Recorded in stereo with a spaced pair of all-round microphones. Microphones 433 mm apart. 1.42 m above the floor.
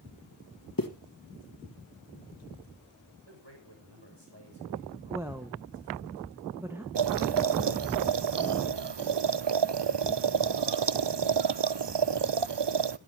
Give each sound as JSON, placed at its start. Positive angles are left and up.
{"t": 0.8, "sound": "a zipper", "side_deg": 50, "distance_m": 1.6}
{"t": 3.3, "sound": "a man speaking", "side_deg": -70, "distance_m": 6.5}
{"t": 5.1, "sound": "a woman speaking", "side_deg": -5, "distance_m": 1.5}
{"t": 7.0, "sound": "boiling", "side_deg": -70, "distance_m": 0.6}